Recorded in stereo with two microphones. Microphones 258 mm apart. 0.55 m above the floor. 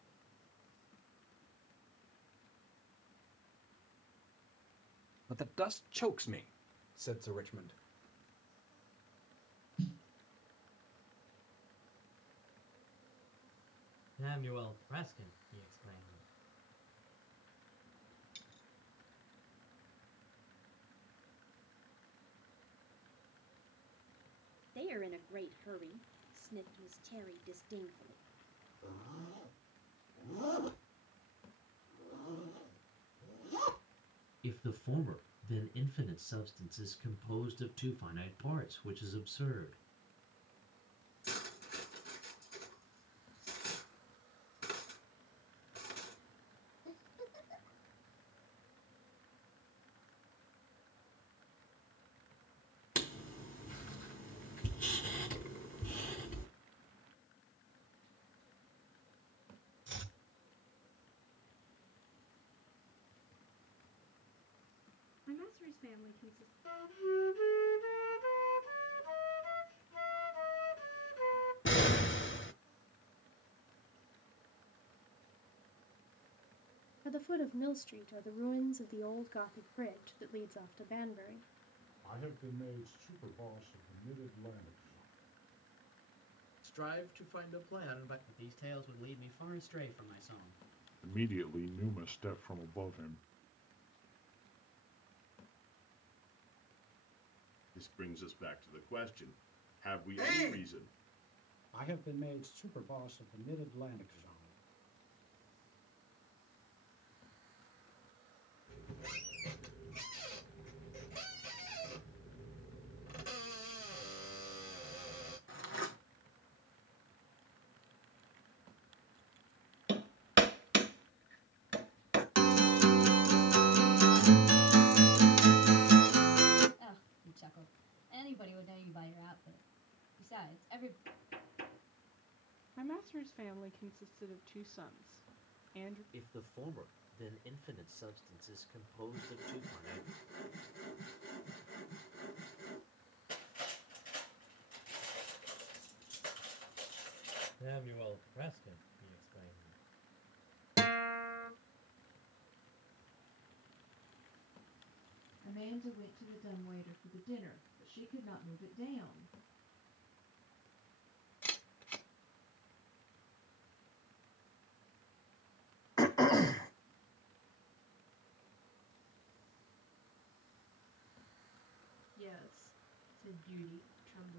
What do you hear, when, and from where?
5.3 s a man speaking: 15° right (ahead or behind), 0.7 m; by 7.8 s 20° left (ahead or behind), 1.7 m
9.8 s a snare drum: 15° left (ahead or behind), 3.5 m
14.2 s a man speaking: 65° left (ahead or behind), 3 m
18.4 s a dropped coin: 40° left (ahead or behind), 3.5 m
24.8 s a woman speaking: 40° right (ahead or behind), 1.2 m
28.8 s a zipper: 55° left (ahead or behind), 2.5 m
34.4 s a man speaking: 60° left (ahead or behind), 4 m
41.2 s cutlery clinking: 35° left (ahead or behind), 3.5 m
46.9 s a giggle: 30° left (ahead or behind), 5 m
53.0 s writing: 30° left (ahead or behind), 3.5 m
59.9 s chopping: 45° right (ahead or behind), 0.8 m
65.3 s a woman speaking: 55° left (ahead or behind), 7 m
66.7 s a flute: 60° left (ahead or behind), 0.7 m
71.7 s an explosion: 45° left (ahead or behind), 0.6 m
77.0 s a woman speaking: 30° left (ahead or behind), 1.1 m
82.0 s a man speaking: 25° left (ahead or behind), 3 m
86.6 s a man speaking: 65° left (ahead or behind), 1.5 m
88.3 s a man speaking: 60° left (ahead or behind), 3 m
91.0 s a man speaking: 5° left (ahead or behind), 0.9 m
97.8 s a man speaking: 35° left (ahead or behind), 3.5 m
100.2 s a shout: 50° left (ahead or behind), 4 m
101.7 s a man speaking: 35° left (ahead or behind), 2 m
108.7 s a squeak: 30° left (ahead or behind), 5.5 m
115.5 s footsteps: 45° left (ahead or behind), 2.5 m
119.9 s hammering: 45° right (ahead or behind), 1.5 m
122.3 s a guitar: 70° right (ahead or behind), 0.7 m
126.8 s a woman speaking: 20° left (ahead or behind), 3.5 m
131.1 s knocking: 35° left (ahead or behind), 7.5 m
132.8 s a woman speaking: 5° left (ahead or behind), 0.9 m
136.1 s a man speaking: 10° right (ahead or behind), 1.8 m
139.1 s sawing: 45° left (ahead or behind), 1.8 m
143.3 s cutlery clinking: 30° left (ahead or behind), 5 m
147.6 s a man speaking: 45° left (ahead or behind), 8 m
150.8 s a guitar: 15° right (ahead or behind), 1.9 m
155.4 s a woman speaking: 40° left (ahead or behind), 4 m
161.4 s a camera shutter: 5° left (ahead or behind), 1.3 m
166.0 s throat clearing: 15° left (ahead or behind), 1.3 m
172.2 s a woman speaking: 30° left (ahead or behind), 5.5 m